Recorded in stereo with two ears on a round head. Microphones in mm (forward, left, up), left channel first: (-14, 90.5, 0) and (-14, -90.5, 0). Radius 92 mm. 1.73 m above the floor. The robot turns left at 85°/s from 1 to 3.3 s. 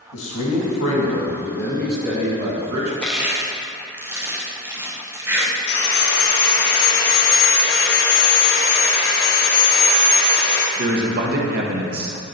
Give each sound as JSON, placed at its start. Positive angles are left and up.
{"t": 0.1, "sound": "a man speaking", "azimuth_deg": 80, "distance_m": 2.0}
{"t": 3.0, "sound": "crushing", "side_deg": 5, "distance_m": 0.7}
{"t": 5.7, "sound": "sawing", "side_deg": 50, "distance_m": 1.0}
{"t": 10.8, "sound": "a man speaking", "side_deg": -50, "distance_m": 0.9}